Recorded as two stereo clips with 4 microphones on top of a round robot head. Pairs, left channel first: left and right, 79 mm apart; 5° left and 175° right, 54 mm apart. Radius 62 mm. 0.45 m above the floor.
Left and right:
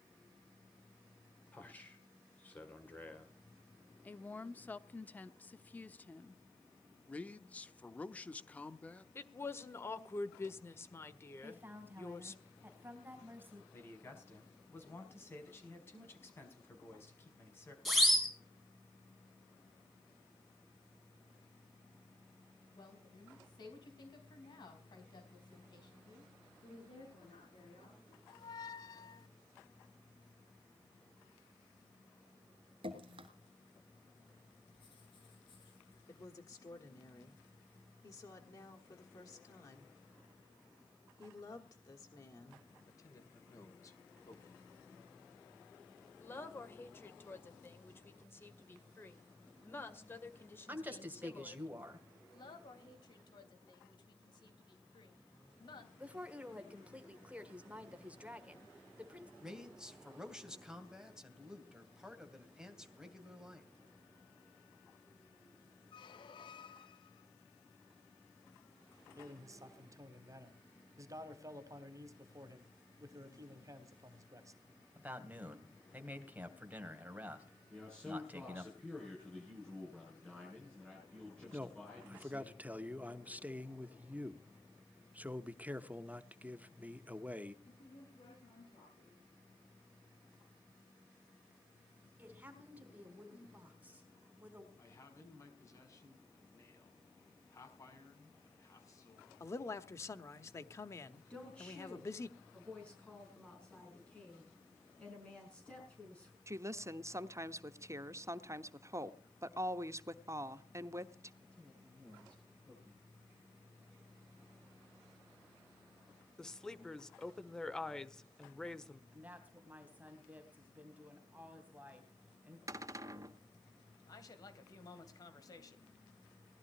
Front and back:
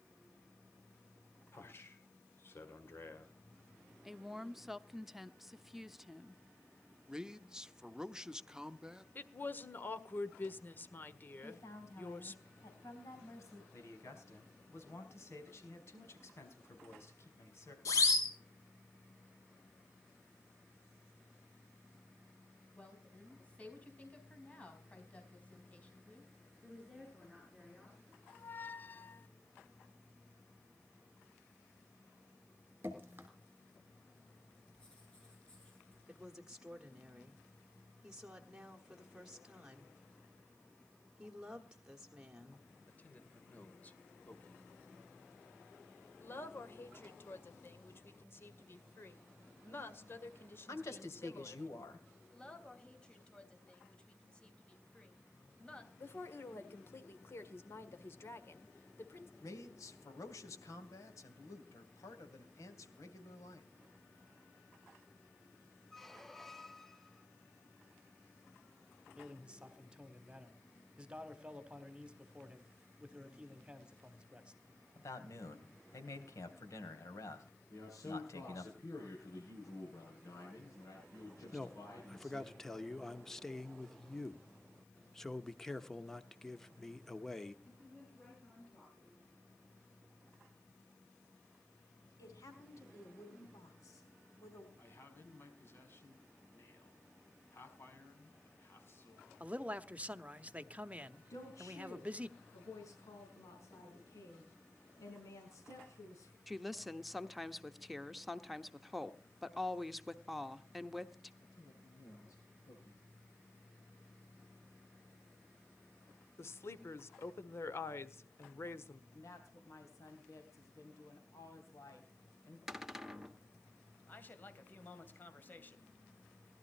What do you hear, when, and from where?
1.5 s a man speaking: 25° left, 2.5 m
4.0 s a woman speaking: 110° left, 0.7 m
7.1 s a man speaking: 130° left, 0.8 m
9.2 s a woman speaking: 40° left, 1.6 m
11.4 s a woman speaking: 25° right, 4.5 m
13.7 s a man speaking: 30° left, 5 m
17.9 s a siren: straight ahead, 6 m
22.8 s a woman speaking: 65° left, 3.5 m
26.6 s a woman speaking: 85° left, 5.5 m
28.3 s a squeak: 55° left, 0.6 m
32.8 s dripping: 115° right, 1.5 m
34.7 s writing: 80° left, 8.5 m
36.1 s a woman speaking: 110° left, 1.7 m
42.9 s a man speaking: 55° left, 2.5 m
46.2 s a woman speaking: 35° left, 2.5 m
50.7 s a woman speaking: 25° right, 2 m
52.3 s a woman speaking: 75° left, 3.5 m
56.0 s a woman speaking: 20° right, 1.8 m
59.4 s a man speaking: 10° right, 2.5 m
65.9 s a squeak: 85° left, 1.0 m
69.2 s a man speaking: 115° right, 1.8 m
75.0 s a man speaking: 20° right, 3 m
77.7 s a man speaking: 10° left, 7.5 m
81.5 s a man speaking: 65° right, 0.9 m
87.7 s a woman speaking: 70° left, 8 m
92.2 s a woman speaking: 20° right, 4.5 m
94.8 s a man speaking: 45° left, 5 m
99.4 s a man speaking: 130° left, 1.0 m
101.3 s a woman speaking: 15° left, 5 m
106.5 s a woman speaking: 90° right, 0.9 m
111.4 s a man speaking: 15° left, 9.5 m
116.4 s a woman speaking: 10° left, 1.2 m
119.1 s a woman speaking: 20° right, 3 m
122.7 s a cupboard door: 100° right, 1.0 m
124.0 s a man speaking: 55° left, 2 m